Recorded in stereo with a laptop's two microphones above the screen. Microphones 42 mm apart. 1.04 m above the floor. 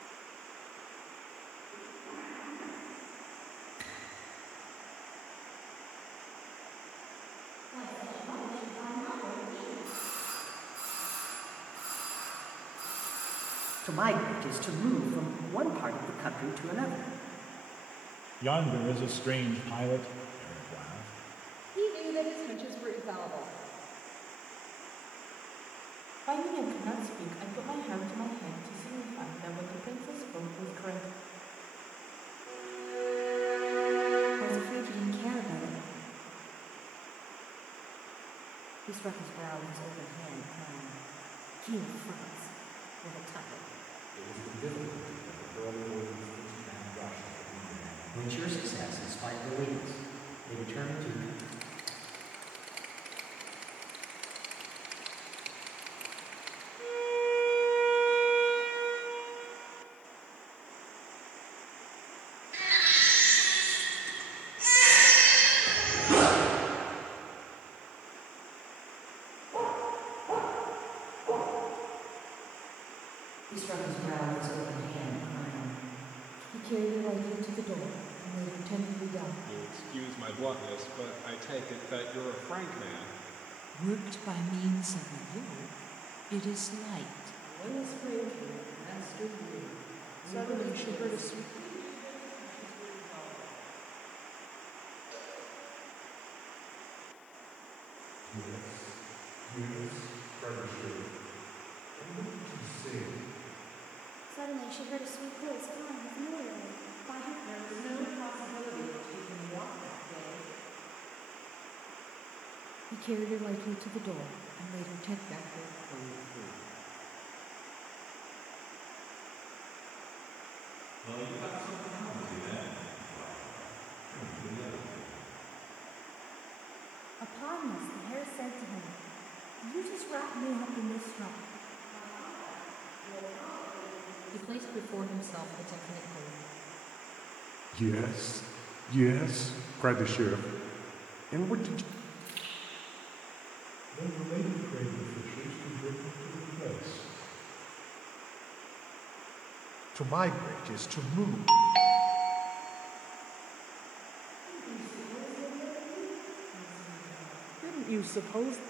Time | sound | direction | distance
1.7 | a cough | 55° right (ahead or behind) | 5 m
3.8 | a camera shutter | 40° right (ahead or behind) | 2.5 m
7.7 | a woman speaking | centre (ahead or behind) | 4 m
9.8 | a doorbell | 20° right (ahead or behind) | 4 m
13.8 | a man speaking | 45° right (ahead or behind) | 1.3 m
18.4 | a man speaking | 40° left (ahead or behind) | 0.7 m
21.8 | a woman speaking | 40° right (ahead or behind) | 1.2 m
26.3 | a woman speaking | 30° right (ahead or behind) | 1.4 m
32.5 | a violin | 10° right (ahead or behind) | 2.5 m
34.4 | a woman speaking | 55° right (ahead or behind) | 1.4 m
38.9 | a woman speaking | 35° right (ahead or behind) | 1.0 m
44.2 | a man speaking | 45° right (ahead or behind) | 3 m
48.1 | a man speaking | 25° left (ahead or behind) | 1.7 m
51.4 | a finger snap | 30° right (ahead or behind) | 1.3 m
56.8 | a violin | 5° right (ahead or behind) | 3 m
62.5 | a baby crying | 75° right (ahead or behind) | 1.8 m
65.7 | a zipper | 40° right (ahead or behind) | 3.5 m
69.5 | a dog barking | 60° right (ahead or behind) | 4.5 m
73.5 | a woman speaking | 20° left (ahead or behind) | 4 m
76.5 | a woman speaking | 55° right (ahead or behind) | 1.4 m
79.5 | a man speaking | 25° right (ahead or behind) | 0.9 m
83.7 | a woman speaking | 5° left (ahead or behind) | 0.5 m
87.4 | a woman speaking | 40° right (ahead or behind) | 1.9 m
90.3 | a woman speaking | 65° left (ahead or behind) | 0.7 m
91.6 | a woman speaking | 65° right (ahead or behind) | 2.5 m
95.1 | a cowbell | 40° right (ahead or behind) | 2.5 m
98.2 | a man speaking | 60° right (ahead or behind) | 4.5 m
104.3 | a woman speaking | 10° left (ahead or behind) | 1.4 m
107.5 | a woman speaking | 25° left (ahead or behind) | 1.3 m
112.9 | a woman speaking | 35° right (ahead or behind) | 0.5 m
115.3 | a man speaking | 15° right (ahead or behind) | 0.7 m
121.0 | a man speaking | 30° left (ahead or behind) | 5 m
127.2 | a woman speaking | 60° left (ahead or behind) | 0.9 m
131.9 | a man speaking | 40° left (ahead or behind) | 3.5 m
134.3 | a woman speaking | 50° right (ahead or behind) | 1.0 m
137.7 | a man speaking | 20° left (ahead or behind) | 0.6 m
141.9 | a pop | 75° right (ahead or behind) | 4.5 m
143.9 | a man speaking | 40° left (ahead or behind) | 1.5 m
149.9 | a man speaking | 20° left (ahead or behind) | 0.7 m
151.5 | a doorbell | 15° left (ahead or behind) | 0.5 m
154.4 | a woman speaking | 25° right (ahead or behind) | 5 m
157.6 | a woman speaking | 65° right (ahead or behind) | 0.5 m